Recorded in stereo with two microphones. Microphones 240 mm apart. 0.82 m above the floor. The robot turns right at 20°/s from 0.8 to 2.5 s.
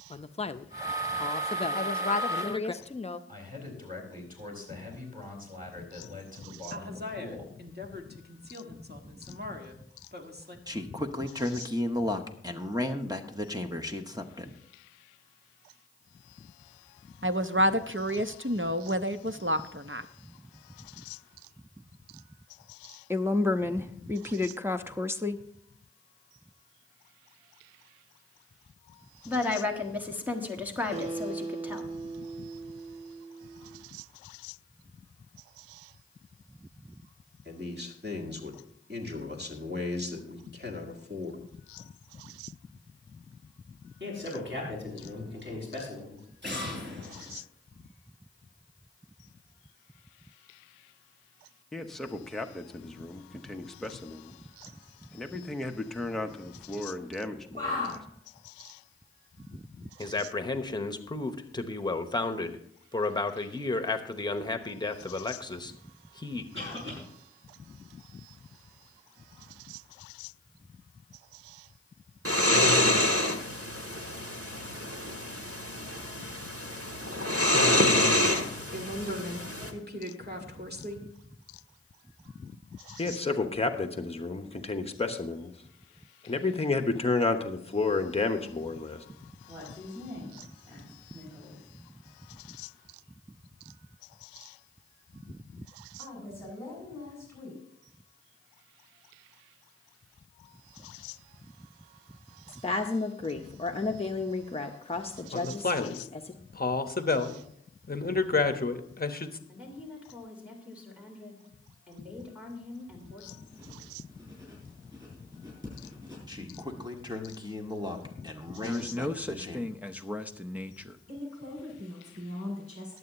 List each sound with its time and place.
0.1 s a man speaking: 25° left (ahead or behind), 0.6 m; by 2.7 s 20° left (ahead or behind), 0.6 m
1.7 s a woman speaking: 40° left (ahead or behind), 0.7 m; by 3.2 s 25° left (ahead or behind), 0.7 m
3.3 s a man speaking: 35° right (ahead or behind), 4 m
6.7 s a woman speaking: 40° right (ahead or behind), 1.6 m
10.7 s a man speaking: 15° right (ahead or behind), 0.9 m
17.2 s a woman speaking: 55° right (ahead or behind), 0.6 m
23.1 s a woman speaking: 10° right (ahead or behind), 0.7 m
29.3 s a woman speaking: 5° right (ahead or behind), 1.5 m
30.9 s a guitar: 25° right (ahead or behind), 0.8 m
37.5 s a man speaking: 45° right (ahead or behind), 2 m
44.0 s a man speaking: 50° right (ahead or behind), 5.5 m
46.4 s an explosion: 45° right (ahead or behind), 2.5 m
51.7 s a man speaking: centre (ahead or behind), 0.8 m
57.6 s a shout: 35° right (ahead or behind), 4 m
60.0 s a man speaking: 15° left (ahead or behind), 0.9 m
66.5 s a cough: 55° right (ahead or behind), 7.5 m
72.2 s snoring: 70° right (ahead or behind), 1.2 m
78.7 s a woman speaking: 40° right (ahead or behind), 2 m
83.0 s a man speaking: 25° left (ahead or behind), 1.0 m
89.5 s a woman speaking: 15° right (ahead or behind), 5.5 m
96.0 s a woman speaking: 10° left (ahead or behind), 8.5 m
102.5 s a woman speaking: 25° left (ahead or behind), 0.8 m
105.3 s a man speaking: 40° left (ahead or behind), 1.0 m
109.5 s a woman speaking: 5° right (ahead or behind), 3 m
113.4 s writing: 15° right (ahead or behind), 7 m
116.3 s a man speaking: 15° right (ahead or behind), 1.6 m
118.6 s a man speaking: 5° right (ahead or behind), 0.7 m
121.1 s a woman speaking: 85° right, 6.5 m